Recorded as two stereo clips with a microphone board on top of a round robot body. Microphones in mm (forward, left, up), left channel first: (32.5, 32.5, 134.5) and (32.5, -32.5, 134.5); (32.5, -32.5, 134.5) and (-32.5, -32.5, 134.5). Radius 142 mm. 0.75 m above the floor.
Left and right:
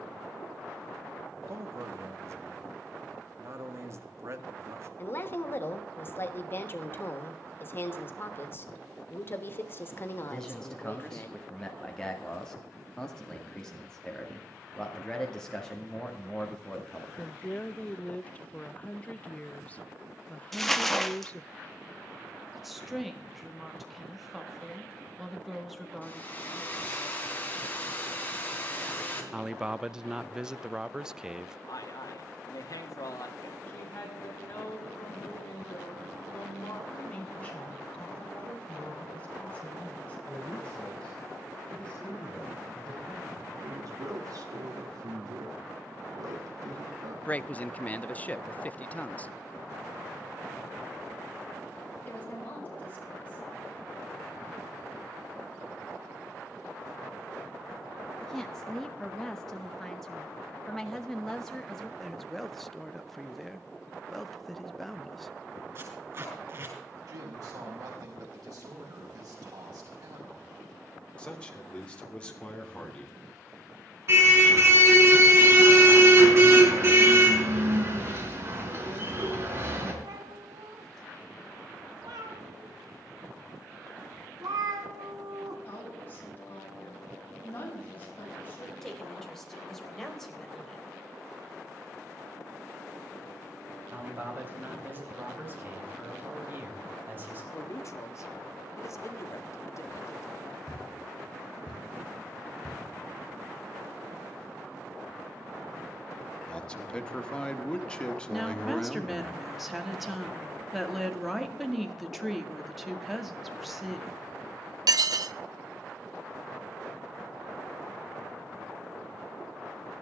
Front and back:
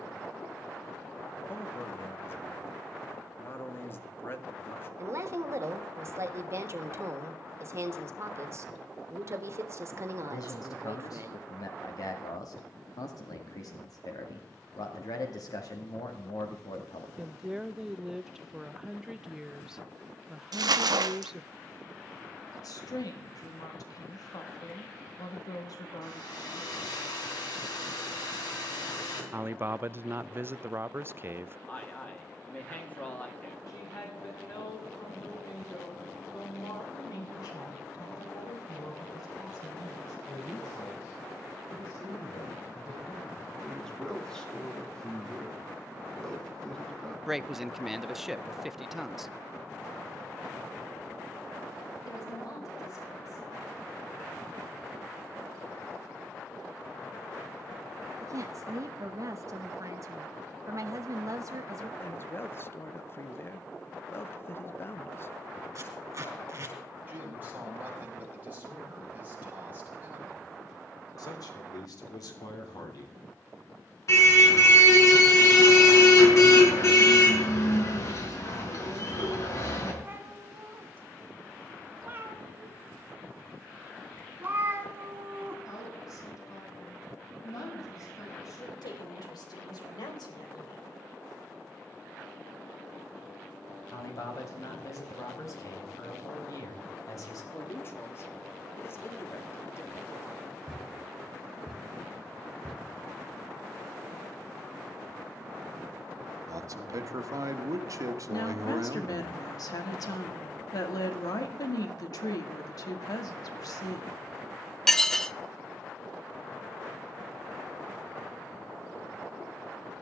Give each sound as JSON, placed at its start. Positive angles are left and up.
{"t": 1.5, "sound": "a man speaking", "azimuth_deg": -50, "distance_m": 2.0}
{"t": 5.0, "sound": "a woman speaking", "azimuth_deg": 140, "distance_m": 1.6}
{"t": 10.3, "sound": "a man speaking", "azimuth_deg": 10, "distance_m": 2.0}
{"t": 17.2, "sound": "a woman speaking", "azimuth_deg": 115, "distance_m": 0.8}
{"t": 20.5, "sound": "crumpling", "azimuth_deg": 175, "distance_m": 0.8}
{"t": 22.5, "sound": "a woman speaking", "azimuth_deg": -5, "distance_m": 1.9}
{"t": 26.0, "sound": "a hair dryer", "azimuth_deg": 25, "distance_m": 3.0}
{"t": 29.3, "sound": "a man speaking", "azimuth_deg": -165, "distance_m": 0.6}
{"t": 31.7, "sound": "a man speaking", "azimuth_deg": 65, "distance_m": 1.8}
{"t": 33.7, "sound": "a woman speaking", "azimuth_deg": 30, "distance_m": 9.5}
{"t": 36.9, "sound": "a woman speaking", "azimuth_deg": 20, "distance_m": 5.0}
{"t": 40.3, "sound": "a man speaking", "azimuth_deg": 15, "distance_m": 3.5}
{"t": 43.6, "sound": "a man speaking", "azimuth_deg": -80, "distance_m": 2.5}
{"t": 47.3, "sound": "a man speaking", "azimuth_deg": 105, "distance_m": 0.7}
{"t": 52.0, "sound": "a woman speaking", "azimuth_deg": 25, "distance_m": 6.5}
{"t": 58.2, "sound": "a woman speaking", "azimuth_deg": 175, "distance_m": 1.0}
{"t": 62.0, "sound": "a man speaking", "azimuth_deg": 5, "distance_m": 0.9}
{"t": 65.8, "sound": "tape being pulled", "azimuth_deg": -140, "distance_m": 6.0}
{"t": 67.1, "sound": "a man speaking", "azimuth_deg": -120, "distance_m": 6.0}
{"t": 71.2, "sound": "a man speaking", "azimuth_deg": 15, "distance_m": 3.0}
{"t": 74.1, "sound": "a car horn", "azimuth_deg": -40, "distance_m": 5.0}
{"t": 80.0, "sound": "a cat meowing", "azimuth_deg": -120, "distance_m": 2.0}
{"t": 85.7, "sound": "a woman speaking", "azimuth_deg": 30, "distance_m": 8.5}
{"t": 88.8, "sound": "a woman speaking", "azimuth_deg": 5, "distance_m": 4.0}
{"t": 93.9, "sound": "a man speaking", "azimuth_deg": -35, "distance_m": 5.0}
{"t": 97.5, "sound": "a man speaking", "azimuth_deg": 50, "distance_m": 1.9}
{"t": 100.7, "sound": "a thud", "azimuth_deg": 85, "distance_m": 2.5}
{"t": 106.5, "sound": "a man speaking", "azimuth_deg": 160, "distance_m": 1.5}
{"t": 108.3, "sound": "a woman speaking", "azimuth_deg": -5, "distance_m": 2.5}
{"t": 114.9, "sound": "dishes clattering", "azimuth_deg": -85, "distance_m": 0.7}